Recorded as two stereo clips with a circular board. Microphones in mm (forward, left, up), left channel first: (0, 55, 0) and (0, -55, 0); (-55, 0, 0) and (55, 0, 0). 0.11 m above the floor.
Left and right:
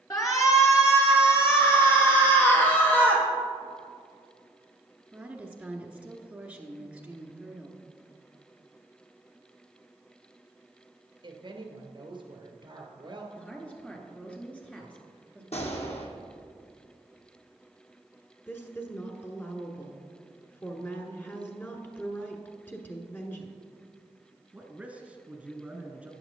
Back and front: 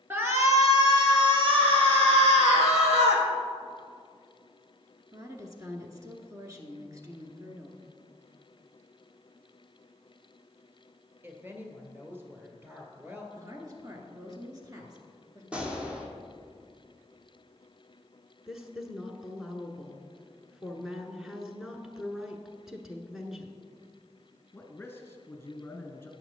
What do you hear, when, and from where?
0.1 s a shout: 55° left, 1.6 m; by 3.2 s 15° left, 4 m
5.1 s a woman speaking: 20° right, 1.2 m
11.2 s a woman speaking: 65° right, 1.7 m
13.3 s a woman speaking: 20° left, 1.6 m
15.5 s a gunshot: 80° left, 1.4 m
18.5 s a woman speaking: 80° left, 1.1 m
24.5 s a man speaking: 150° right, 1.1 m